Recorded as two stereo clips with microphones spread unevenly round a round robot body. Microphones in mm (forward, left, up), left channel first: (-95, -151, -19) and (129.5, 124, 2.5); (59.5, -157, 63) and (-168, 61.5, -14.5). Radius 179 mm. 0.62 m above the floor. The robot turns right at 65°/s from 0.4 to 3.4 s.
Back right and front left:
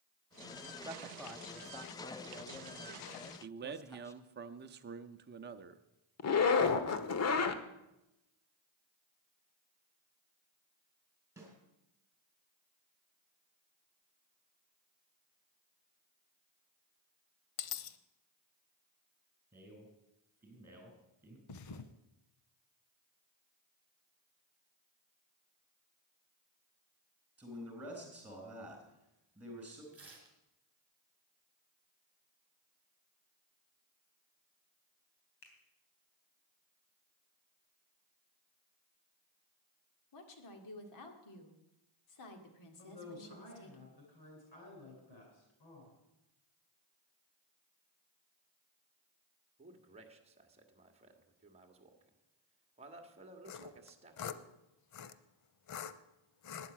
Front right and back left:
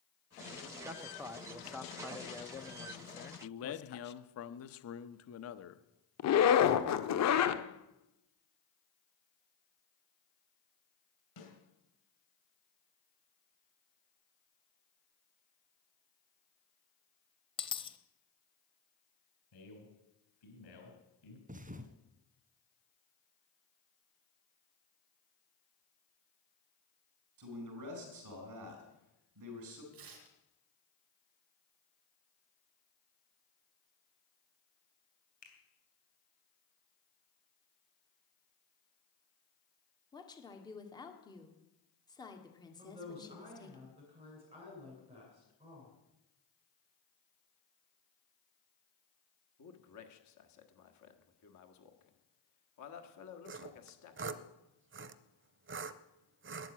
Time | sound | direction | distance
0.8 | a man speaking | 125° left | 0.5 m
3.4 | a man speaking | straight ahead | 0.7 m
6.2 | a zipper | 85° right | 1.0 m
11.4 | a snare drum | 30° right | 4.5 m
17.6 | a dropped coin | 115° right | 0.9 m
19.5 | a man speaking | 35° right | 6 m
21.5 | a thud | 155° right | 1.0 m
27.4 | a man speaking | 140° left | 4 m
29.9 | tearing paper | 135° left | 3 m
35.4 | a finger snap | 105° right | 3 m
40.1 | a woman speaking | 130° right | 2.0 m
42.8 | a woman speaking | 155° right | 8 m
49.6 | a man speaking | 20° right | 1.5 m
53.5 | sawing | 165° right | 0.6 m